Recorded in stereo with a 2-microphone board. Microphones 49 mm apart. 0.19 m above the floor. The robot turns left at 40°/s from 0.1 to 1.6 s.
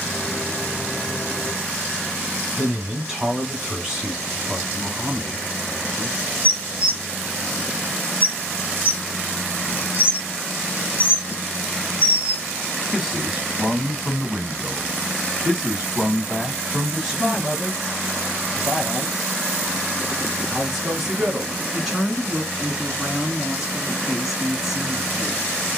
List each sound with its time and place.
2.6 s a man speaking: 10° right (ahead or behind), 2 m
4.7 s a man speaking: 25° right (ahead or behind), 1.3 m
6.4 s dishes clattering: 30° right (ahead or behind), 1.1 m
12.9 s a man speaking: 10° right (ahead or behind), 1.4 m
17.1 s a man speaking: 5° right (ahead or behind), 2.0 m
21.7 s a woman speaking: 5° right (ahead or behind), 2 m